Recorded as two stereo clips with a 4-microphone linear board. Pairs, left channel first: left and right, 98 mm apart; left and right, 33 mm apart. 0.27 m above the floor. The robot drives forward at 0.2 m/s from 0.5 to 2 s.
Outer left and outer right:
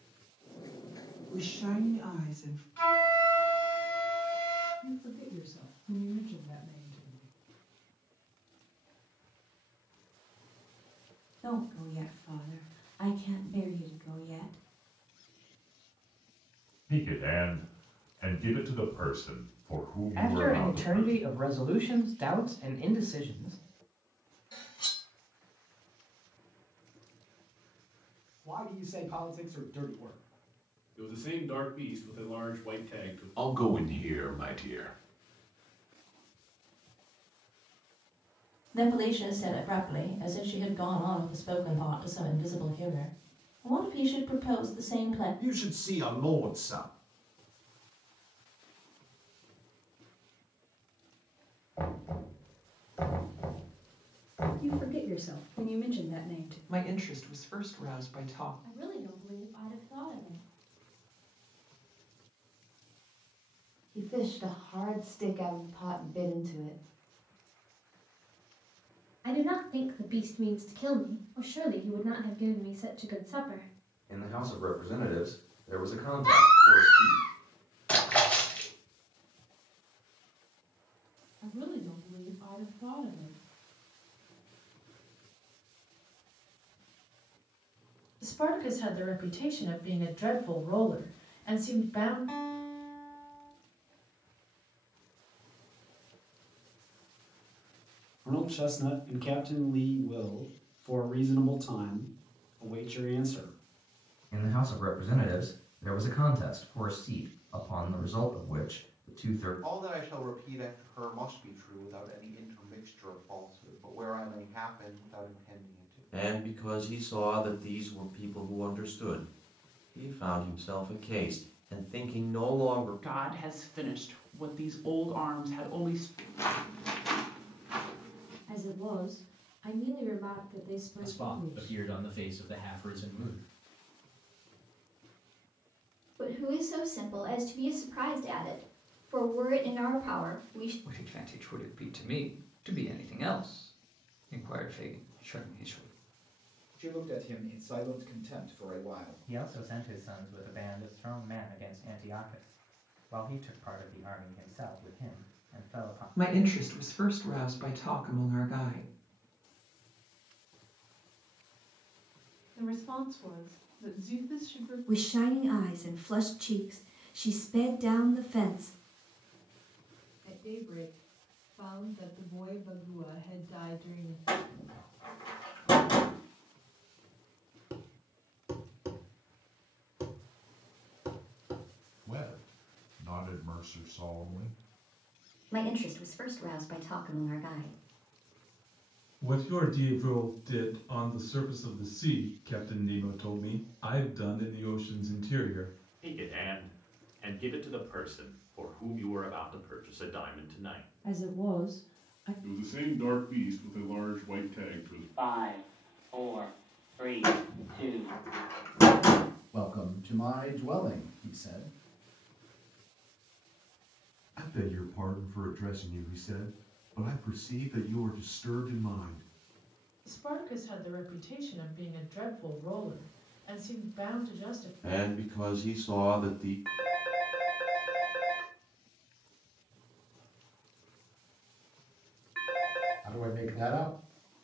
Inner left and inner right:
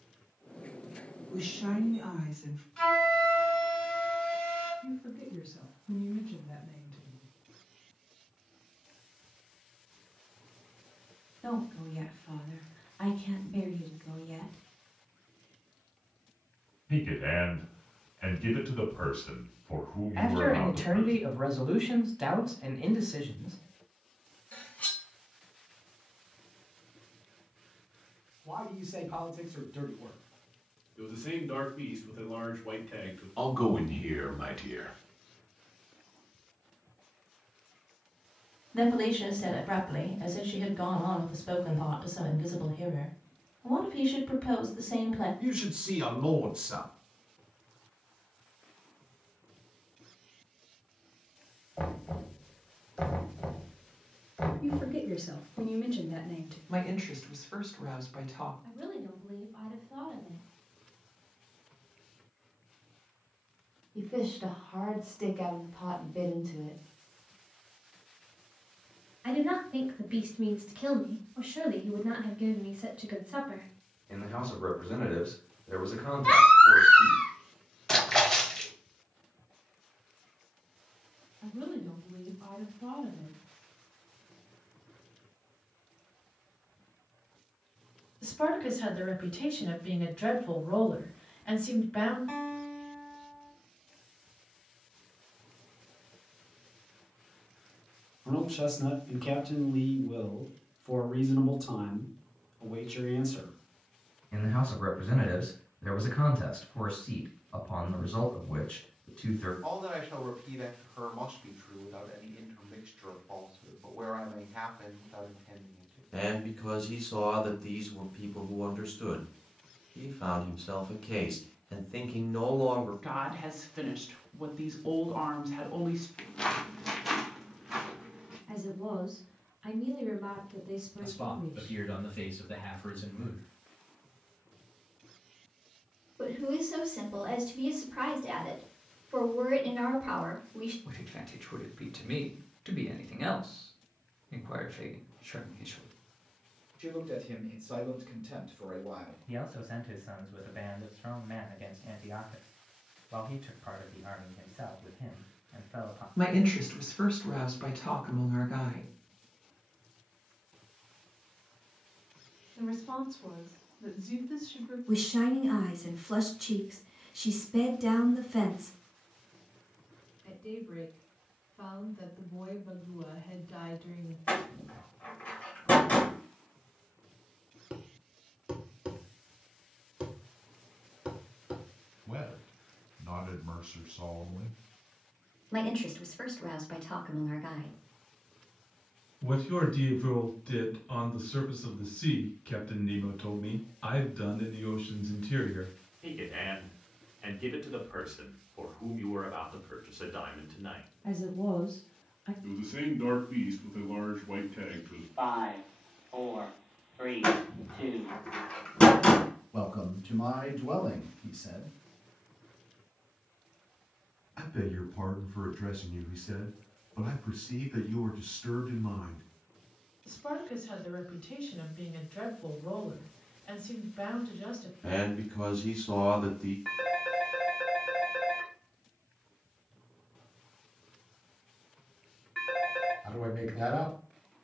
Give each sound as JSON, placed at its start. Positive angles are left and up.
{"t": 1.3, "sound": "a woman speaking", "side_deg": 0, "distance_m": 1.6}
{"t": 2.8, "sound": "a flute", "side_deg": 20, "distance_m": 1.7}
{"t": 4.8, "sound": "a woman speaking", "side_deg": 30, "distance_m": 1.1}
{"t": 11.4, "sound": "a woman speaking", "side_deg": 30, "distance_m": 1.5}
{"t": 16.9, "sound": "a man speaking", "side_deg": 35, "distance_m": 2.0}
{"t": 20.2, "sound": "a man speaking", "side_deg": -15, "distance_m": 0.9}
{"t": 24.5, "sound": "cutlery clinking", "side_deg": 55, "distance_m": 1.3}
{"t": 28.4, "sound": "a man speaking", "side_deg": -25, "distance_m": 1.5}
{"t": 31.0, "sound": "a man speaking", "side_deg": 5, "distance_m": 1.4}
{"t": 33.4, "sound": "a man speaking", "side_deg": -5, "distance_m": 1.2}
{"t": 38.7, "sound": "a woman speaking", "side_deg": 30, "distance_m": 2.0}
{"t": 45.4, "sound": "a man speaking", "side_deg": -30, "distance_m": 1.7}
{"t": 51.8, "sound": "knocking", "side_deg": 25, "distance_m": 0.7}
{"t": 54.6, "sound": "a woman speaking", "side_deg": 20, "distance_m": 1.3}
{"t": 56.7, "sound": "a woman speaking", "side_deg": 0, "distance_m": 1.0}
{"t": 58.6, "sound": "a woman speaking", "side_deg": 5, "distance_m": 1.6}
{"t": 64.0, "sound": "a woman speaking", "side_deg": 0, "distance_m": 1.2}
{"t": 69.2, "sound": "a woman speaking", "side_deg": -40, "distance_m": 1.2}
{"t": 74.1, "sound": "a man speaking", "side_deg": 35, "distance_m": 1.8}
{"t": 76.2, "sound": "a baby crying", "side_deg": 40, "distance_m": 2.0}
{"t": 77.9, "sound": "a splash", "side_deg": 15, "distance_m": 0.7}
{"t": 81.4, "sound": "a woman speaking", "side_deg": -30, "distance_m": 1.5}
{"t": 88.2, "sound": "a woman speaking", "side_deg": 30, "distance_m": 2.5}
{"t": 92.3, "sound": "a guitar", "side_deg": 15, "distance_m": 2.0}
{"t": 98.2, "sound": "a man speaking", "side_deg": 5, "distance_m": 1.2}
{"t": 104.3, "sound": "a man speaking", "side_deg": 30, "distance_m": 2.5}
{"t": 109.6, "sound": "a man speaking", "side_deg": -30, "distance_m": 1.3}
{"t": 116.1, "sound": "a man speaking", "side_deg": 15, "distance_m": 1.1}
{"t": 123.0, "sound": "a woman speaking", "side_deg": -5, "distance_m": 1.0}
{"t": 126.2, "sound": "footsteps", "side_deg": 40, "distance_m": 0.6}
{"t": 128.5, "sound": "a woman speaking", "side_deg": -30, "distance_m": 1.5}
{"t": 131.0, "sound": "a man speaking", "side_deg": 40, "distance_m": 1.3}
{"t": 136.2, "sound": "a woman speaking", "side_deg": -20, "distance_m": 1.4}
{"t": 140.8, "sound": "a man speaking", "side_deg": 5, "distance_m": 0.9}
{"t": 146.8, "sound": "a man speaking", "side_deg": -20, "distance_m": 1.1}
{"t": 149.3, "sound": "a man speaking", "side_deg": -30, "distance_m": 1.3}
{"t": 156.2, "sound": "a woman speaking", "side_deg": 20, "distance_m": 1.4}
{"t": 162.6, "sound": "a woman speaking", "side_deg": 15, "distance_m": 1.5}
{"t": 164.9, "sound": "a woman speaking", "side_deg": -5, "distance_m": 1.0}
{"t": 170.2, "sound": "a woman speaking", "side_deg": 30, "distance_m": 2.0}
{"t": 174.3, "sound": "a door slam", "side_deg": 50, "distance_m": 1.6}
{"t": 177.7, "sound": "a thud", "side_deg": -30, "distance_m": 0.7}
{"t": 182.1, "sound": "a man speaking", "side_deg": -40, "distance_m": 1.2}
{"t": 185.5, "sound": "a woman speaking", "side_deg": 20, "distance_m": 1.3}
{"t": 189.2, "sound": "a man speaking", "side_deg": 35, "distance_m": 2.0}
{"t": 196.0, "sound": "a man speaking", "side_deg": -15, "distance_m": 1.3}
{"t": 201.0, "sound": "a woman speaking", "side_deg": 35, "distance_m": 1.1}
{"t": 202.4, "sound": "a man speaking", "side_deg": -20, "distance_m": 1.3}
{"t": 205.2, "sound": "a man speaking", "side_deg": -15, "distance_m": 2.0}
{"t": 207.2, "sound": "a door slam", "side_deg": 30, "distance_m": 1.1}
{"t": 209.5, "sound": "a man speaking", "side_deg": 20, "distance_m": 2.0}
{"t": 214.4, "sound": "a man speaking", "side_deg": 20, "distance_m": 2.0}
{"t": 220.1, "sound": "a woman speaking", "side_deg": 35, "distance_m": 2.0}
{"t": 224.8, "sound": "a man speaking", "side_deg": 15, "distance_m": 1.8}
{"t": 226.7, "sound": "a phone ringing", "side_deg": 10, "distance_m": 1.1}
{"t": 233.0, "sound": "a man speaking", "side_deg": -15, "distance_m": 2.0}